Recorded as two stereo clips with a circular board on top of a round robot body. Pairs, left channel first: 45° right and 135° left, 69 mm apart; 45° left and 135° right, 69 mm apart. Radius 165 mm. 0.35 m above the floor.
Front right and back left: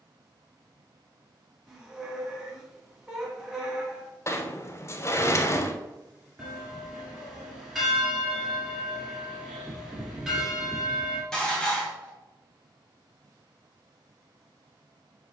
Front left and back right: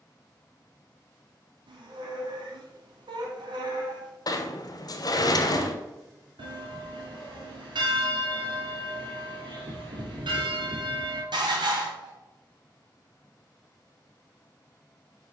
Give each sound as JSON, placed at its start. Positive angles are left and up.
{"t": 1.7, "sound": "a squeak", "azimuth_deg": -140, "distance_m": 1.8}
{"t": 4.3, "sound": "a sliding door", "azimuth_deg": 10, "distance_m": 0.8}
{"t": 6.4, "sound": "a bell", "azimuth_deg": -135, "distance_m": 2.0}
{"t": 11.3, "sound": "dishes clattering", "azimuth_deg": -125, "distance_m": 2.5}